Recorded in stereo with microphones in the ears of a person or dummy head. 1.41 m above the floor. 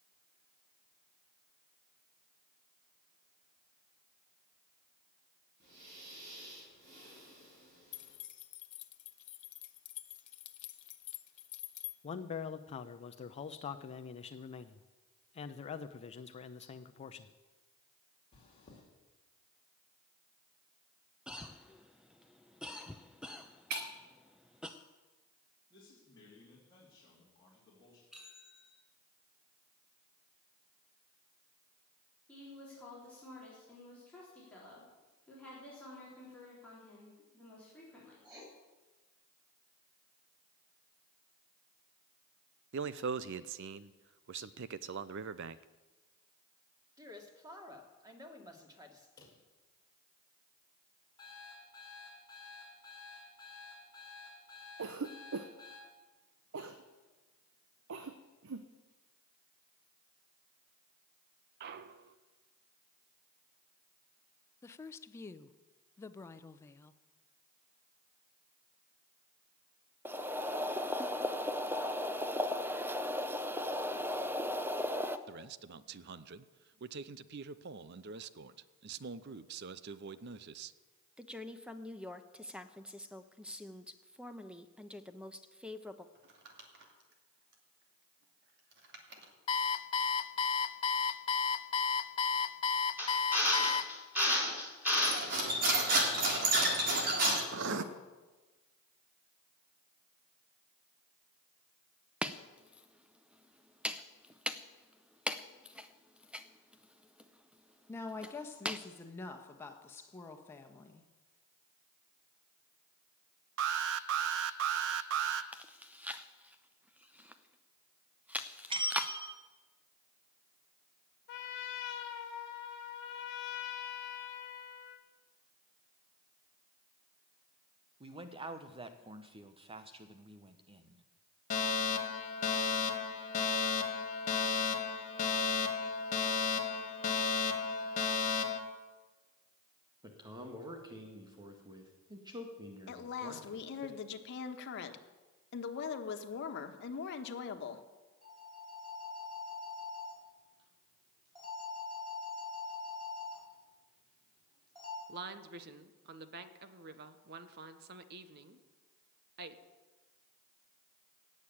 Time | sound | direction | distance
5.6 | breathing | 50° right (ahead or behind) | 8 m
7.9 | keys jangling | 40° left (ahead or behind) | 0.7 m
12.0 | a man speaking | 35° left (ahead or behind) | 0.7 m
18.3 | chewing | 30° left (ahead or behind) | 3 m
21.3 | a cough | 5° right (ahead or behind) | 0.6 m
23.7 | breaking glass | 45° right (ahead or behind) | 1.0 m
25.7 | a man speaking | 25° left (ahead or behind) | 3 m
28.1 | a bell | 5° right (ahead or behind) | 5 m
32.3 | a woman speaking | 10° left (ahead or behind) | 3.5 m
38.2 | writing | 20° right (ahead or behind) | 8.5 m
42.7 | a man speaking | 60° right (ahead or behind) | 0.5 m
47.0 | a woman speaking | 20° right (ahead or behind) | 2.5 m
49.2 | a drawer | 20° left (ahead or behind) | 1.9 m
51.2 | an alarm clock | 25° left (ahead or behind) | 7 m
54.8 | a cough | 65° right (ahead or behind) | 0.8 m
61.6 | a clunk | 55° right (ahead or behind) | 0.5 m
64.6 | a woman speaking | 20° left (ahead or behind) | 0.7 m
70.0 | boiling | 10° right (ahead or behind) | 0.7 m
75.3 | a man speaking | 45° right (ahead or behind) | 0.5 m
81.2 | a woman speaking | 5° right (ahead or behind) | 0.9 m
86.2 | crumpling | 60° right (ahead or behind) | 2.5 m
89.5 | an alarm clock | 30° left (ahead or behind) | 0.6 m
93.0 | a drill | 10° right (ahead or behind) | 3.5 m
95.0 | cutlery clinking | 50° right (ahead or behind) | 1.8 m
97.5 | writing | 60° right (ahead or behind) | 0.8 m
102.2 | chopping | 5° right (ahead or behind) | 0.6 m
107.9 | a woman speaking | 15° left (ahead or behind) | 1.2 m
113.6 | an alarm | 65° right (ahead or behind) | 0.6 m
115.5 | chewing | 10° right (ahead or behind) | 0.7 m
118.7 | a bell | 20° right (ahead or behind) | 0.7 m
121.3 | a trumpet | 60° left (ahead or behind) | 1.4 m
128.0 | a man speaking | 25° right (ahead or behind) | 1.1 m
131.5 | a fire alarm | 40° left (ahead or behind) | 1.8 m
140.0 | a man speaking | 20° right (ahead or behind) | 1.8 m
142.9 | a woman speaking | 65° left (ahead or behind) | 1.3 m
148.2 | a phone ringing | 25° right (ahead or behind) | 7.5 m
155.1 | a woman speaking | 55° right (ahead or behind) | 1.0 m